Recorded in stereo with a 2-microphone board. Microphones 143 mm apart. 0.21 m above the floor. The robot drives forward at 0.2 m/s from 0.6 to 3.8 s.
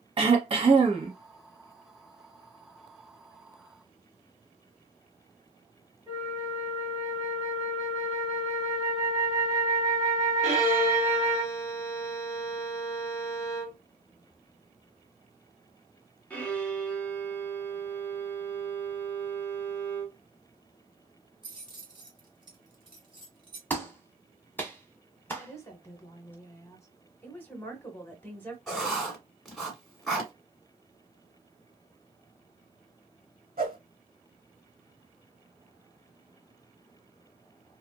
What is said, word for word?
Deadline the way I asked. It was remarkable that things ever.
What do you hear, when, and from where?
0.2 s throat clearing: 40° right (ahead or behind), 0.8 m; by 1.1 s 45° right (ahead or behind), 0.8 m
6.1 s a flute: 35° right (ahead or behind), 2 m
10.4 s a violin: 20° left (ahead or behind), 1.1 m
16.3 s a violin: 10° left (ahead or behind), 1.1 m
21.4 s keys jangling: 30° right (ahead or behind), 1.1 m
23.7 s a clap: 15° left (ahead or behind), 1.1 m
25.3 s a woman speaking: 20° left (ahead or behind), 1.3 m
27.2 s a woman speaking: 10° left (ahead or behind), 1.4 m
28.7 s writing: centre (ahead or behind), 1.5 m
33.6 s a whoosh: 70° right (ahead or behind), 1.2 m